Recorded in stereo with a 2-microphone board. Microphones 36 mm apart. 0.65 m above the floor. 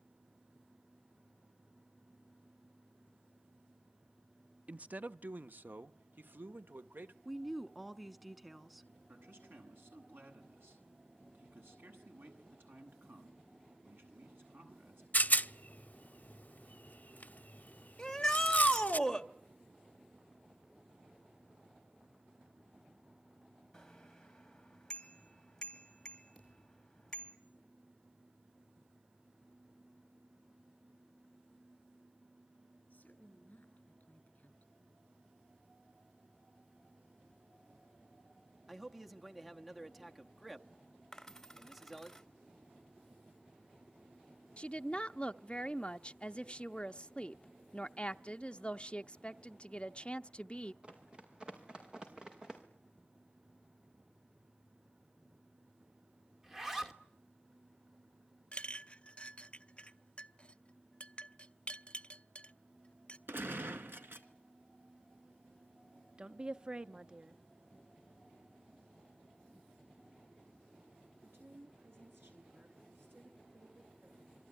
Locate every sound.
4.7 s a man speaking: 40° right (ahead or behind), 0.6 m; by 7.2 s 70° right (ahead or behind), 1.9 m
7.2 s a woman speaking: 5° right (ahead or behind), 1.2 m
9.1 s a man speaking: 80° right, 7.5 m
15.1 s a rattle: 50° left (ahead or behind), 0.6 m
18.0 s a shout: 15° left (ahead or behind), 2 m
23.7 s a bicycle bell: 15° left (ahead or behind), 3 m
26.4 s a thud: 5° left (ahead or behind), 9.5 m
32.9 s a woman speaking: 50° left (ahead or behind), 10 m
38.7 s a man speaking: 5° right (ahead or behind), 1.1 m
41.1 s a dropped coin: 15° left (ahead or behind), 1.1 m
44.6 s a woman speaking: 30° left (ahead or behind), 0.5 m
50.8 s running footsteps: 25° right (ahead or behind), 6 m; by 52.6 s 15° right (ahead or behind), 5.5 m
56.4 s a zipper: 10° right (ahead or behind), 2 m
58.5 s a clink: 30° left (ahead or behind), 0.6 m
63.3 s a gunshot: 75° right (ahead or behind), 2 m
66.2 s a woman speaking: 25° right (ahead or behind), 0.6 m
71.2 s a woman speaking: 75° right (ahead or behind), 10 m